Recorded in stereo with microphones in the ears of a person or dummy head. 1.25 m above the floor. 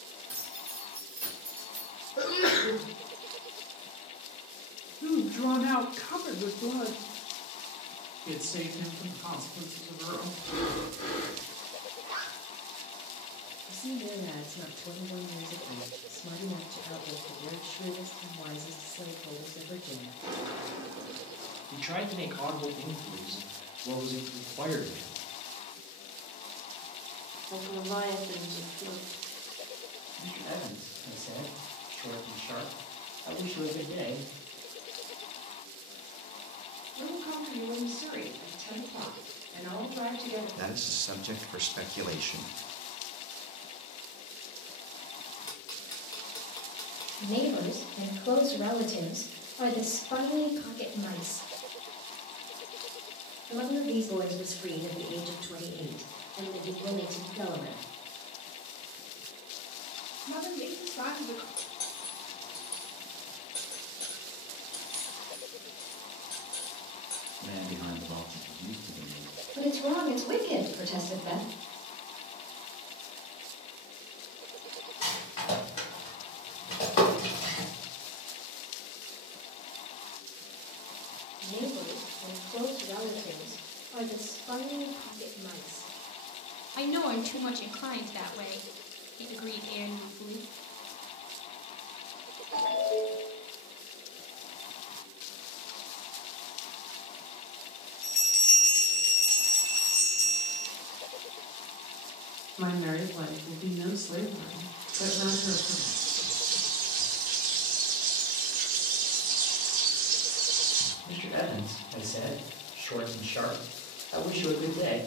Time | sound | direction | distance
0.3 | keys jangling | 15° right (ahead or behind) | 1.5 m
2.2 | a sneeze | 20° left (ahead or behind) | 0.9 m
5.0 | a woman speaking | 35° left (ahead or behind) | 0.5 m
8.2 | a woman speaking | 15° left (ahead or behind) | 1.6 m
10.4 | breathing | 25° left (ahead or behind) | 0.8 m
12.0 | a zipper | 25° right (ahead or behind) | 1.1 m
13.7 | a woman speaking | 35° left (ahead or behind) | 0.6 m
20.2 | a sliding door | 25° right (ahead or behind) | 0.6 m
21.7 | a man speaking | 5° right (ahead or behind) | 0.9 m
27.5 | a woman speaking | 5° left (ahead or behind) | 1.5 m
30.2 | a man speaking | 5° left (ahead or behind) | 1.5 m
37.0 | a woman speaking | 25° right (ahead or behind) | 1.4 m
40.6 | a man speaking | 75° right (ahead or behind) | 0.6 m
45.5 | ticking | 20° left (ahead or behind) | 0.7 m
47.2 | a woman speaking | 40° left (ahead or behind) | 1.4 m
53.5 | a woman speaking | centre (ahead or behind) | 1.6 m
60.3 | a woman speaking | 30° left (ahead or behind) | 1.2 m
61.6 | cutlery clinking | 25° left (ahead or behind) | 0.9 m
67.4 | a man speaking | 50° right (ahead or behind) | 1.0 m
69.5 | a woman speaking | 25° right (ahead or behind) | 1.9 m
75.0 | a rattle | 30° left (ahead or behind) | 1.1 m
81.4 | a woman speaking | centre (ahead or behind) | 1.6 m
86.8 | a woman speaking | 75° left (ahead or behind) | 0.5 m
92.5 | a ringtone | 45° left (ahead or behind) | 1.2 m
98.0 | a bell | 40° left (ahead or behind) | 1.6 m
102.6 | a woman speaking | 15° left (ahead or behind) | 1.7 m
104.9 | a bird | 45° right (ahead or behind) | 0.5 m
111.0 | a man speaking | 20° left (ahead or behind) | 1.9 m